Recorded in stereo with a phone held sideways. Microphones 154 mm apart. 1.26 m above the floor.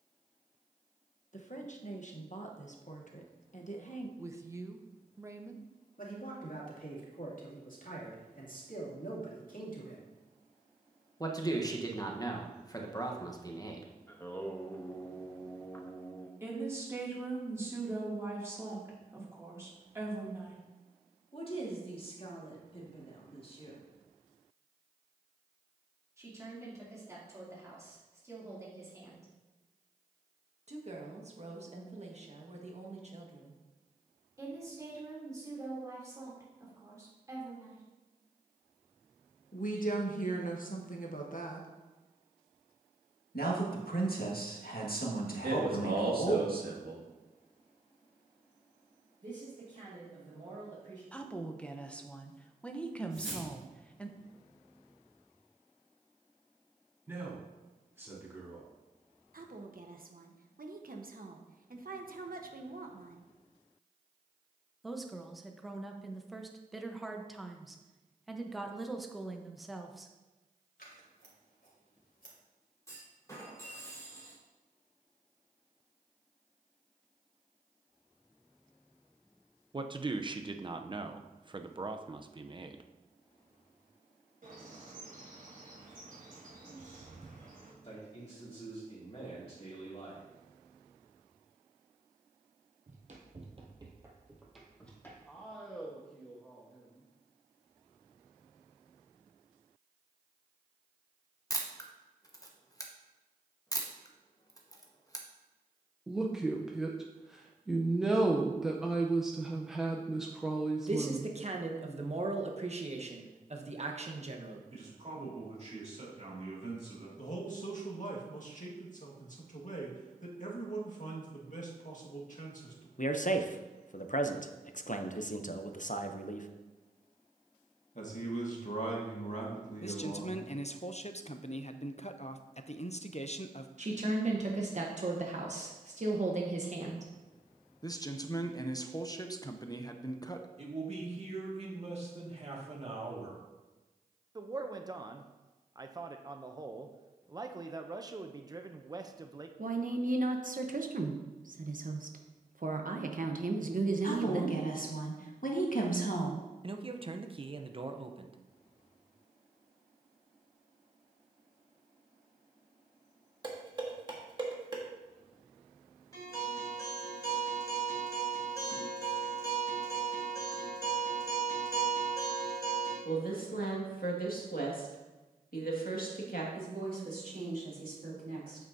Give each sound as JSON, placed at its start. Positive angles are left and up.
{"t": 1.3, "sound": "a woman speaking", "side_deg": 55, "distance_m": 1.0}
{"t": 4.2, "sound": "a woman speaking", "side_deg": -20, "distance_m": 0.7}
{"t": 6.0, "sound": "a man speaking", "side_deg": 60, "distance_m": 2.5}
{"t": 11.2, "sound": "a man speaking", "side_deg": 25, "distance_m": 1.1}
{"t": 14.1, "sound": "singing", "side_deg": 15, "distance_m": 0.9}
{"t": 16.4, "sound": "a woman speaking", "side_deg": -15, "distance_m": 2.5}
{"t": 21.3, "sound": "a woman speaking", "side_deg": 35, "distance_m": 1.9}
{"t": 26.2, "sound": "a woman speaking", "side_deg": -20, "distance_m": 3.0}
{"t": 30.7, "sound": "a woman speaking", "side_deg": -45, "distance_m": 1.5}
{"t": 34.4, "sound": "a woman speaking", "side_deg": -20, "distance_m": 3.0}
{"t": 39.5, "sound": "a woman speaking", "side_deg": 65, "distance_m": 0.9}
{"t": 43.3, "sound": "a man speaking", "side_deg": 80, "distance_m": 1.8}
{"t": 45.4, "sound": "a man speaking", "side_deg": -75, "distance_m": 2.0}
{"t": 49.2, "sound": "a man speaking", "side_deg": -50, "distance_m": 2.0}
{"t": 51.1, "sound": "a woman speaking", "side_deg": 10, "distance_m": 0.8}
{"t": 53.1, "sound": "a whoosh", "side_deg": -5, "distance_m": 3.5}
{"t": 57.1, "sound": "a man speaking", "side_deg": -15, "distance_m": 3.5}
{"t": 59.3, "sound": "a woman speaking", "side_deg": -70, "distance_m": 1.0}
{"t": 64.8, "sound": "a woman speaking", "side_deg": 0, "distance_m": 0.9}
{"t": 70.8, "sound": "scissors", "side_deg": 70, "distance_m": 2.5}
{"t": 72.9, "sound": "a clunk", "side_deg": 20, "distance_m": 3.5}
{"t": 79.7, "sound": "a man speaking", "side_deg": -30, "distance_m": 0.6}
{"t": 84.4, "sound": "a bird", "side_deg": -65, "distance_m": 2.0}
{"t": 87.8, "sound": "a man speaking", "side_deg": 35, "distance_m": 2.5}
{"t": 92.9, "sound": "running footsteps", "side_deg": -55, "distance_m": 2.0}
{"t": 95.3, "sound": "a man speaking", "side_deg": 5, "distance_m": 1.2}
{"t": 101.5, "sound": "a camera shutter", "side_deg": 20, "distance_m": 1.0}
{"t": 106.1, "sound": "a woman speaking", "side_deg": -5, "distance_m": 0.7}
{"t": 110.9, "sound": "a man speaking", "side_deg": -45, "distance_m": 1.1}
{"t": 114.7, "sound": "a man speaking", "side_deg": -50, "distance_m": 3.5}
{"t": 117.2, "sound": "a man speaking", "side_deg": 55, "distance_m": 1.7}
{"t": 123.0, "sound": "a man speaking", "side_deg": 55, "distance_m": 0.6}
{"t": 128.0, "sound": "a man speaking", "side_deg": 55, "distance_m": 1.8}
{"t": 129.8, "sound": "a man speaking", "side_deg": 45, "distance_m": 0.5}
{"t": 133.8, "sound": "a woman speaking", "side_deg": -50, "distance_m": 1.0}
{"t": 137.8, "sound": "a man speaking", "side_deg": 25, "distance_m": 0.6}
{"t": 140.6, "sound": "a man speaking", "side_deg": -45, "distance_m": 1.9}
{"t": 144.3, "sound": "a man speaking", "side_deg": -25, "distance_m": 0.5}
{"t": 149.6, "sound": "a woman speaking", "side_deg": -60, "distance_m": 1.0}
{"t": 154.0, "sound": "a woman speaking", "side_deg": 65, "distance_m": 1.3}
{"t": 156.6, "sound": "a man speaking", "side_deg": -35, "distance_m": 0.6}
{"t": 163.4, "sound": "dishes clattering", "side_deg": -30, "distance_m": 1.4}
{"t": 166.1, "sound": "a guitar", "side_deg": 20, "distance_m": 3.5}
{"t": 173.1, "sound": "a woman speaking", "side_deg": 70, "distance_m": 2.0}
{"t": 176.5, "sound": "a woman speaking", "side_deg": -65, "distance_m": 3.0}